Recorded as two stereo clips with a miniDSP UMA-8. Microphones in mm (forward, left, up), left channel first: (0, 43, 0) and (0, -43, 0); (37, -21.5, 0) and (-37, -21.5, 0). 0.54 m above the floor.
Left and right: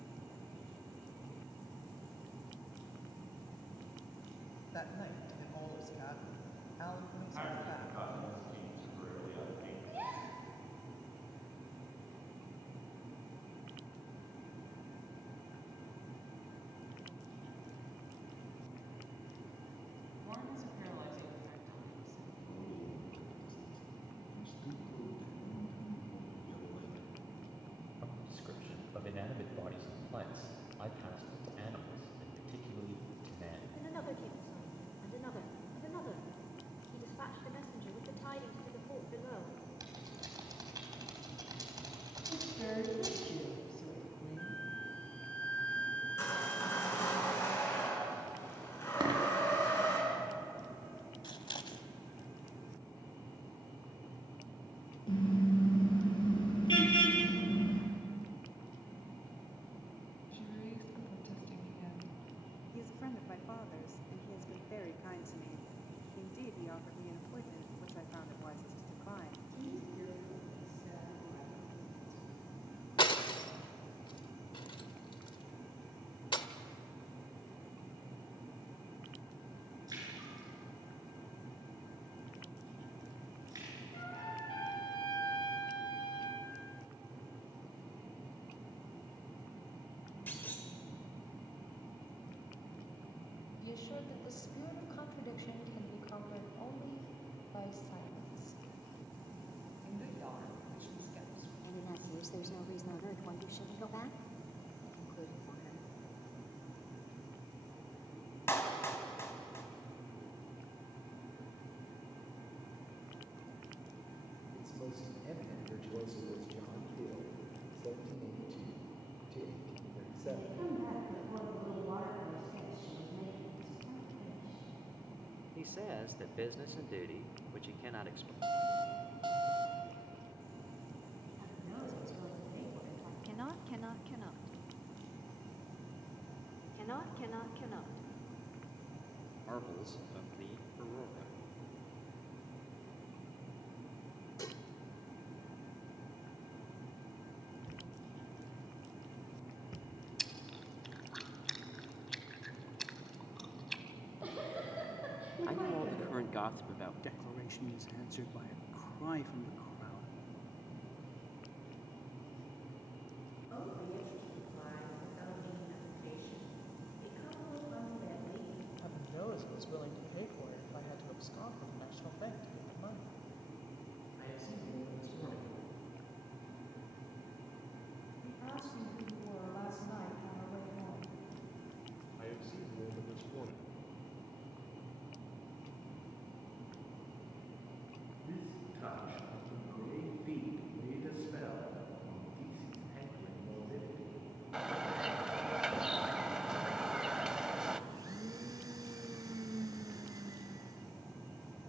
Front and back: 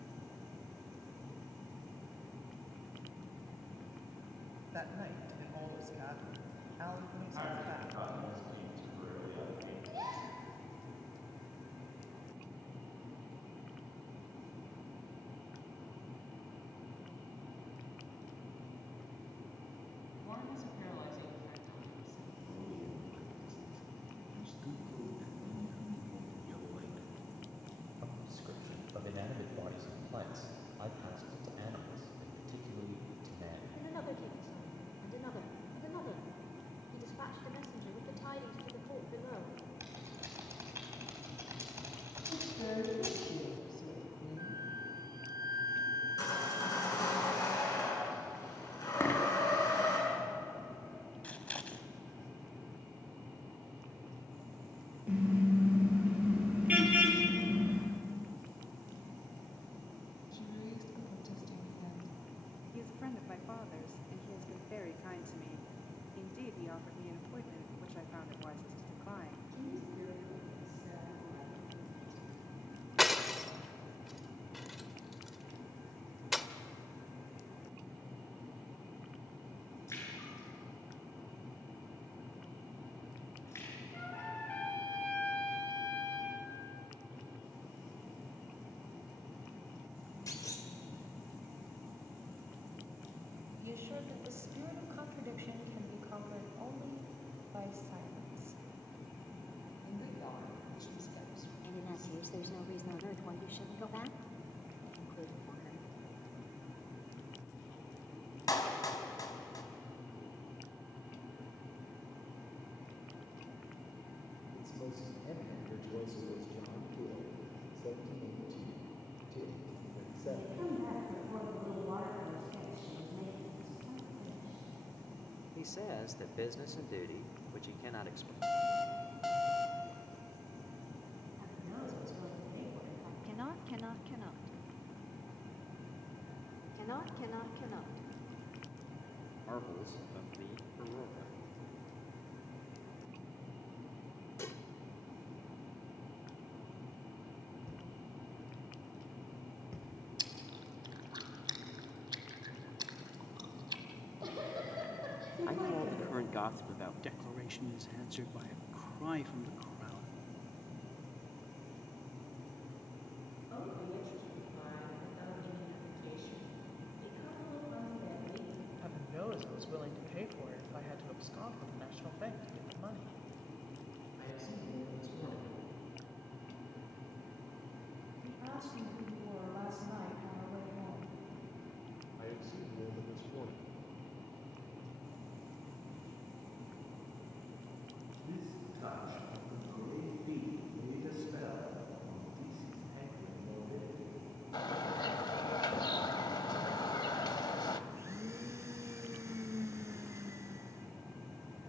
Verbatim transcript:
That night, in all is happy. Alan put himself back on his feet. Warren has a paralyzing effect on us. A description of inanimate bodies and plants I passed to animals, and particularly to man. And another king saw him, and another, and another. He dispatched the messenger with the tidings to the fort below. It's very risky, kind to me. Indeed, he offered me an appointment, which I found it wisest to decline. He's very sad. Be assured that the spirit of contradiction can be conquered only by silence. In the yard, two steps. And in that case, there's no reason on earth why you shouldn't go back, including for him. It's most eminent virtuosos John Field, seventeen eighty-two to eighteen thirty-seven. Come back before the little watercolor sketch she was making is quite finished. He says that business and duty, which he cannot explain. Heaven knows what's going to pay for it if I cannot, cannot, cannot. Cannot, cannot, cannot. Marvels of the Aurora. I know all the current gossip about declaration is answered by a cry from the crowd. Oh, the answers replied without any hesitation. A couple of unwed ladies. Heaven knows I was willing to pay for it if I had to abscond from the National Bank to get the money. I have seen the woman this morning. We asked you who you were last night on our way home. I have seen the woman this morning. This touch of the gray feet made a spell on Theseus' hankering morbidity.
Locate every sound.
4.7 s a woman speaking: 135° left, 2.5 m
7.3 s a man speaking: 155° right, 5.5 m
9.9 s a gasp: 155° right, 3.5 m
20.2 s a woman speaking: 35° right, 4.5 m
22.4 s a man speaking: 105° left, 7 m
28.0 s a man speaking: 160° right, 2 m
33.8 s a woman speaking: 30° left, 1.8 m
39.8 s typing on a keyboard: 130° right, 3.5 m
42.3 s a woman speaking: 10° left, 5.5 m
44.4 s a flute: 165° left, 1.3 m
46.2 s sawing: 35° left, 7.5 m
49.0 s a dropped coin: 55° right, 2 m
51.2 s scissors: 70° left, 1.3 m
55.1 s a car horn: 110° left, 5.5 m
60.3 s a woman speaking: 20° left, 3 m
62.7 s a woman speaking: 60° left, 1.0 m
69.5 s a woman speaking: 140° right, 10 m
73.0 s breaking glass: 95° left, 1.1 m
79.9 s a splash: 50° right, 9 m
83.9 s a trumpet: 70° left, 6 m
90.3 s a clunk: 25° left, 2.5 m
93.6 s a woman speaking: 130° left, 2.5 m
99.8 s a woman speaking: 20° right, 4.5 m
101.6 s a woman speaking: 55° left, 1.5 m
108.5 s a clap: 30° left, 3 m
114.5 s a man speaking: 5° right, 2.5 m
120.3 s a woman speaking: 135° right, 5 m
125.5 s a man speaking: 30° right, 1.0 m
128.4 s an alarm: 95° right, 2.5 m
131.4 s a woman speaking: 140° right, 5 m
133.2 s a woman speaking: 145° right, 0.9 m
136.7 s a woman speaking: 30° left, 1.8 m
139.5 s a man speaking: 10° left, 1.2 m
144.4 s dishes clattering: 50° left, 1.1 m
147.7 s a thud: 130° right, 3 m
150.2 s chewing: 175° left, 1.2 m
153.9 s a giggle: 160° right, 6.5 m
155.5 s a man speaking: 30° left, 0.7 m
157.0 s a man speaking: 100° left, 0.9 m
163.5 s a woman speaking: 30° left, 9 m
168.8 s a woman speaking: 110° left, 2 m
174.2 s a man speaking: 35° left, 7.5 m
178.2 s a woman speaking: 145° left, 3 m
182.2 s a man speaking: 20° left, 1.7 m
188.2 s a man speaking: 160° right, 8 m
194.5 s a bird: 5° right, 1.1 m
197.9 s a blender: 130° right, 1.3 m